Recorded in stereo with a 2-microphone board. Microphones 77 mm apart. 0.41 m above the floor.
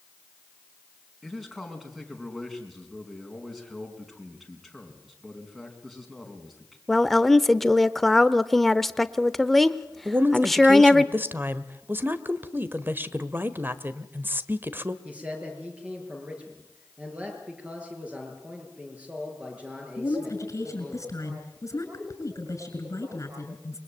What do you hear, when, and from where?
1.2 s a man speaking: centre (ahead or behind), 4 m
6.9 s a woman speaking: centre (ahead or behind), 0.9 m
10.1 s a woman speaking: 30° right (ahead or behind), 1.3 m
15.1 s a man speaking: 15° right (ahead or behind), 6.5 m
20.0 s a woman speaking: 45° left (ahead or behind), 7 m